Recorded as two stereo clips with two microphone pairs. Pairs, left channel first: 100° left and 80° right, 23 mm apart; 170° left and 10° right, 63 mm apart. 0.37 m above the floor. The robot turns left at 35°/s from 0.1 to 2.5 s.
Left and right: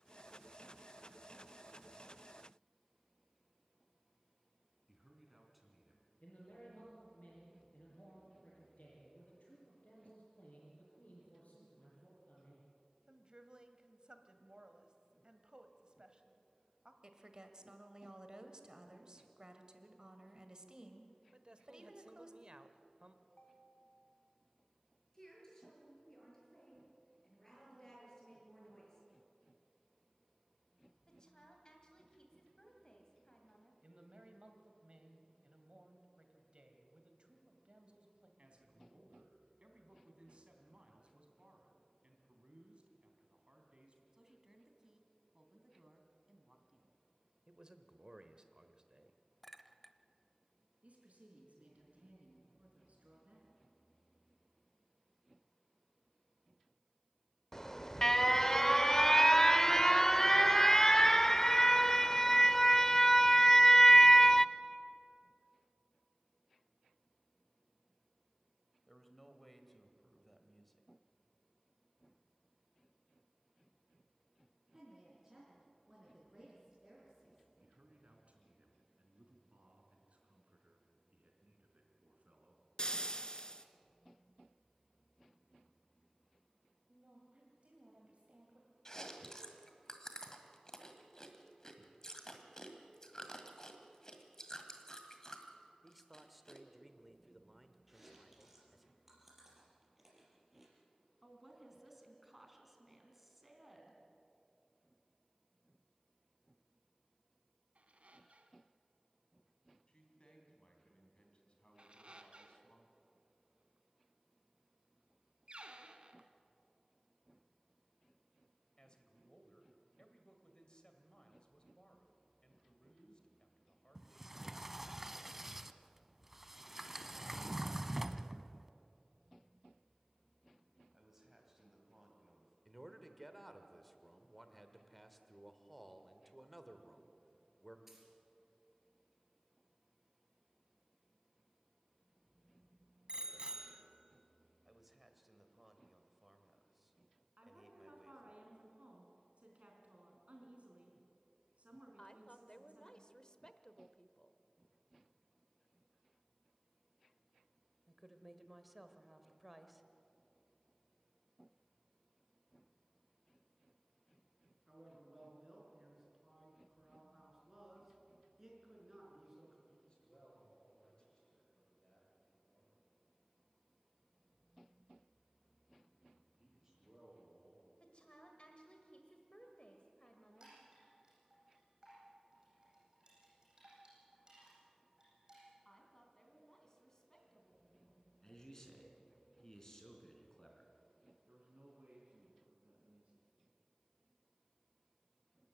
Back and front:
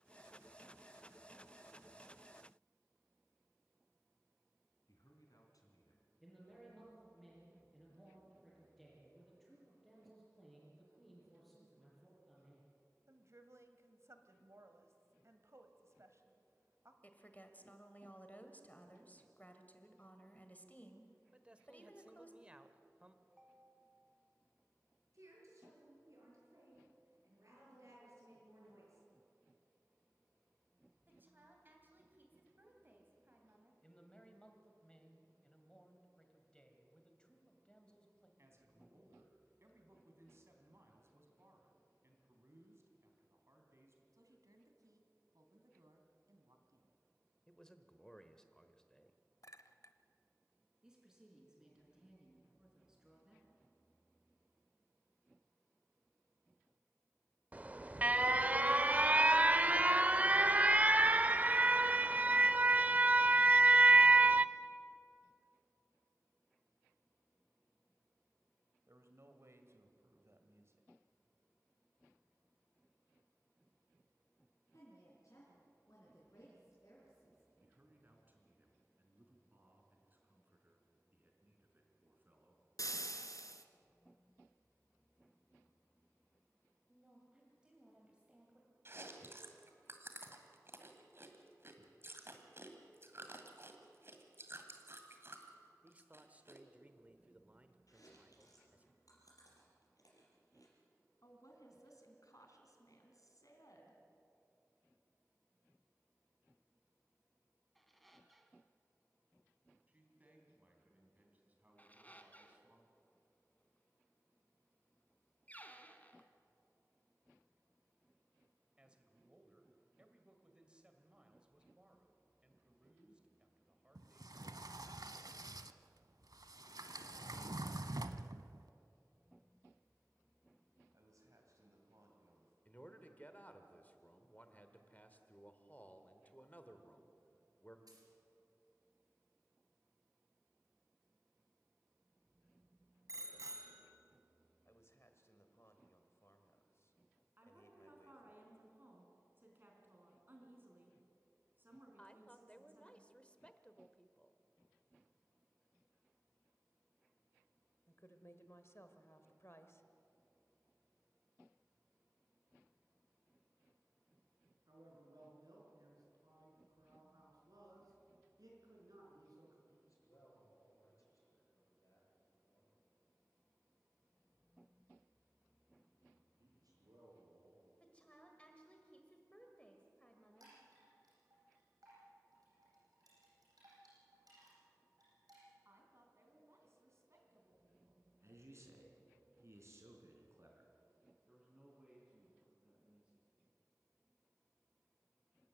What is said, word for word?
He hurried out to meet him. In the merry month of May, in a warm cricket day, with a troop of damsels playing, the queen forsooth went forth on May. Some driveling, consumptive moralists, and poets especially. It forgets not only all it owes to others, gratitude, honor, and esteem, but, but even had singled me out. Um. Dear children, we aren't afraid, and rattle the daggers to make more noise. The child actually keeps his birthdays, cried Mother. In the merry month of May, in a morn break of day, with a troop of damsels playing. As it grew older, every book within seven miles was borrowed and perused after the hard day's work. So she turned the key, opened the door, and walked in. It was a glorious August day. These proceedings made D'Artagnan and Porthos draw back. There was no way to improve that music. Henrietta, one of the greatest heiresses. He hurried out to meet him, and little Bob and his comforter, he had need of it, poor fellow. No, I do not understand what... These thoughts strayed dreamily through the mind of Prince Michael. Oh, what has this incautious man said? She thanked Mike and intentions how it was swung. As he grew older, every book within seven miles was borrowed and perused after the hard days. In order to get out of this room, one had to pass through a hall into another room, where... I was hatched in the pond beyond the farmhouse. I wonder how far I am from home, said Capitola uneasily. Somewhere I thought they were nice, respectable people. I could have made it myself for half the price. However well built as Hyde Corral House was, it could not be so complete. Well, all righteous men of that. He's well. The child actually keeps his birthdays, cried Mother. I thought they were nice, respectable people. As you say, he is so good and clever. There was no way to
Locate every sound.
4.9 s a man speaking: 175° right, 3 m
6.2 s a man speaking: 75° left, 6 m
13.1 s a woman speaking: 40° right, 1.8 m
17.0 s a woman speaking: 130° right, 1.9 m
21.3 s a man speaking: 70° right, 1.0 m
23.2 s a ringtone: 70° left, 2.5 m
25.1 s a woman speaking: 25° left, 8 m
31.1 s a woman speaking: 45° left, 2.5 m
33.8 s a man speaking: 115° right, 2.5 m
38.4 s a man speaking: 50° right, 3 m
44.1 s a woman speaking: 20° right, 2.5 m
47.5 s a man speaking: 115° right, 1.0 m
49.4 s a clink: straight behind, 0.8 m
50.8 s a woman speaking: 90° right, 5.5 m
57.5 s an alarm: 40° left, 0.6 m
68.9 s a man speaking: 15° left, 1.9 m
74.7 s a woman speaking: 150° right, 4 m
77.6 s a man speaking: 70° right, 3.5 m
82.8 s frying: 145° left, 1.1 m
86.9 s a woman speaking: 85° right, 2.5 m
88.8 s chewing: 35° left, 1.8 m
95.8 s a man speaking: 5° left, 1.1 m
97.9 s chewing: 165° right, 4.5 m
101.2 s a woman speaking: 170° right, 3.5 m
107.8 s a squeak: 100° right, 1.7 m
109.9 s a man speaking: 55° left, 3.5 m
111.8 s a squeak: 125° right, 1.3 m
118.8 s a man speaking: 60° left, 2 m
124.0 s a sliding door: 5° right, 0.7 m
130.9 s a man speaking: 10° right, 3 m
132.7 s a man speaking: 175° left, 1.5 m
137.9 s a dropped coin: 5° right, 3.5 m
143.1 s a bicycle bell: 35° right, 2 m
144.7 s a man speaking: 165° right, 1.9 m
147.4 s a woman speaking: 65° right, 4.5 m
152.0 s a woman speaking: 110° left, 1.0 m
157.9 s a woman speaking: 170° right, 1.4 m
164.7 s a man speaking: 10° right, 5.5 m
169.7 s a man speaking: 140° left, 8.5 m
176.4 s a man speaking: 10° right, 7.5 m
177.8 s a woman speaking: 105° left, 1.6 m
180.4 s a chime: 25° right, 9.5 m
185.7 s a woman speaking: 30° left, 3.5 m
188.2 s a man speaking: 30° left, 3.5 m
191.2 s a man speaking: 85° right, 4 m